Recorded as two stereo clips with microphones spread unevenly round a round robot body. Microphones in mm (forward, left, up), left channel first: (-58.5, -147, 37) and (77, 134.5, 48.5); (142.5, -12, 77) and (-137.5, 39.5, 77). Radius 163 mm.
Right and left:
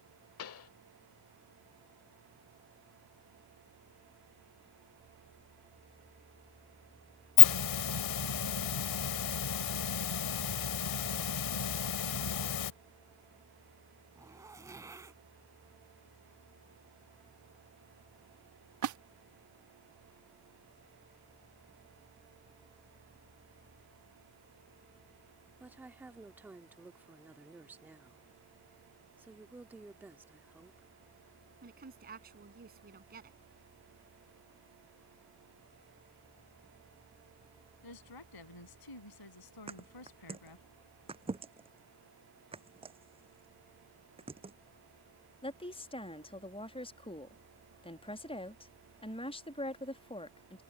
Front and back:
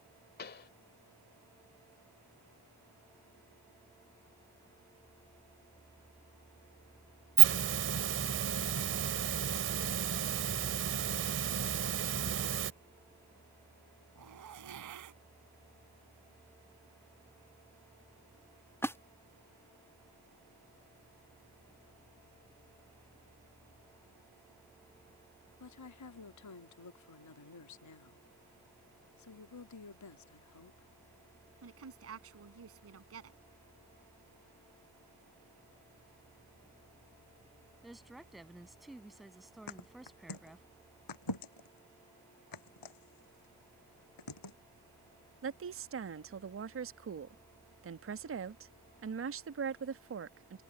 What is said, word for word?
But I have no time to look for another nurse now. So you will do your best, I hope. When it comes to actual use, we don't get it. There's direct evidence, too, besides the story in the first paragraph. Let these stand till the water is cool. Then press it out, and mash the bread with a fork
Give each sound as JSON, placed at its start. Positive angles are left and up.
{"t": 0.4, "sound": "a pop", "azimuth_deg": -70}
{"t": 7.4, "sound": "a hiss", "azimuth_deg": -140}
{"t": 14.2, "sound": "a zipper", "azimuth_deg": 145}
{"t": 18.8, "sound": "a splash", "azimuth_deg": 70}
{"t": 25.6, "sound": "a woman speaking", "azimuth_deg": -20}
{"t": 31.6, "sound": "a woman speaking", "azimuth_deg": 125}
{"t": 37.8, "sound": "a woman speaking", "azimuth_deg": -100}
{"t": 39.7, "sound": "a thud", "azimuth_deg": -10}
{"t": 45.4, "sound": "a woman speaking", "azimuth_deg": 180}